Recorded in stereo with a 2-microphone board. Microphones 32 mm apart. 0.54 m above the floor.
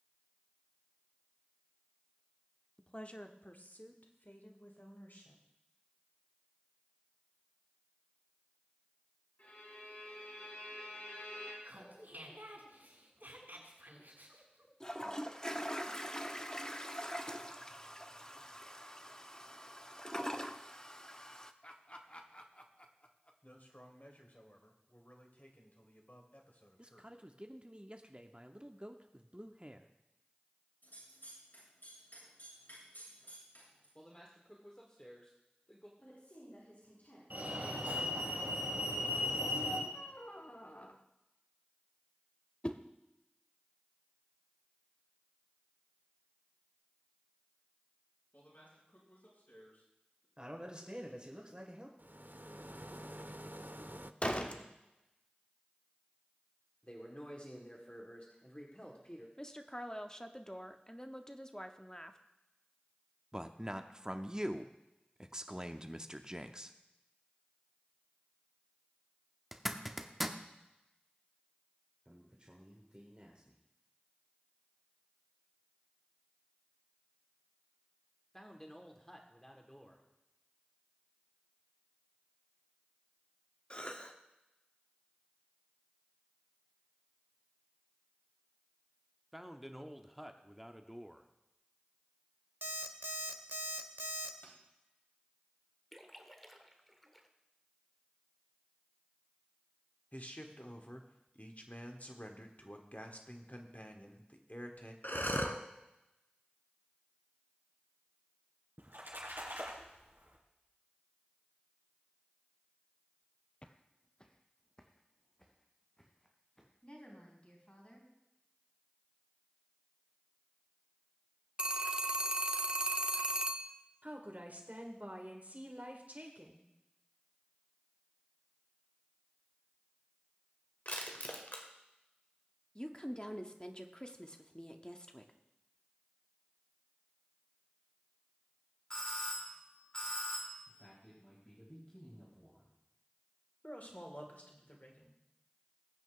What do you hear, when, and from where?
2.8 s a woman speaking: 25° left (ahead or behind), 0.8 m; by 5.4 s 65° left (ahead or behind), 2 m
9.4 s a violin: 60° left (ahead or behind), 4.5 m
11.6 s laughter: 70° right (ahead or behind), 6 m
14.8 s a toilet flushing: 20° left (ahead or behind), 0.6 m
21.6 s laughter: 35° left (ahead or behind), 1.4 m
23.4 s a man speaking: 55° left (ahead or behind), 2 m
26.8 s a man speaking: 35° right (ahead or behind), 0.7 m
30.8 s scissors: 75° left (ahead or behind), 7.5 m
34.0 s a man speaking: 25° left (ahead or behind), 1.7 m
36.0 s a woman speaking: 70° left (ahead or behind), 5 m
37.3 s a fire alarm: 65° right (ahead or behind), 5 m
39.9 s a squeak: 50° left (ahead or behind), 0.8 m
42.6 s a whoosh: 35° left (ahead or behind), 0.6 m
48.3 s a man speaking: 65° left (ahead or behind), 6 m
50.4 s a man speaking: 30° right (ahead or behind), 2 m
52.0 s a rattle: 65° right (ahead or behind), 0.5 m
54.2 s a door slam: 35° left (ahead or behind), 1.0 m
56.8 s a man speaking: 35° left (ahead or behind), 1.7 m
59.4 s a woman speaking: 20° left (ahead or behind), 0.7 m
63.3 s a man speaking: 25° right (ahead or behind), 0.7 m
69.5 s a zipper: 5° right (ahead or behind), 0.8 m
72.0 s a man speaking: 35° right (ahead or behind), 1.6 m
78.3 s a man speaking: 10° left (ahead or behind), 1.7 m
83.7 s a cough: 30° left (ahead or behind), 1.1 m
89.3 s a man speaking: 5° right (ahead or behind), 0.9 m
92.6 s an alarm clock: 75° right (ahead or behind), 1.0 m
94.4 s a pop: 70° left (ahead or behind), 3 m
95.9 s a splash: 5° left (ahead or behind), 1.0 m
100.1 s a man speaking: 45° left (ahead or behind), 1.4 m
105.0 s breathing: 75° left (ahead or behind), 1.2 m
108.8 s a splash: 80° right, 3.5 m
113.6 s footsteps: 35° left (ahead or behind), 0.7 m; by 116.7 s 15° left (ahead or behind), 3 m
116.8 s a woman speaking: 40° left (ahead or behind), 4.5 m
121.6 s a phone ringing: 30° right (ahead or behind), 0.7 m
124.0 s a woman speaking: 50° right (ahead or behind), 1.8 m
130.8 s crushing: 50° left (ahead or behind), 1.6 m
132.8 s a woman speaking: 25° left (ahead or behind), 0.9 m
138.9 s a doorbell: 20° left (ahead or behind), 3 m
140.7 s a man speaking: 20° left (ahead or behind), 3 m
143.6 s a man speaking: 50° left (ahead or behind), 2 m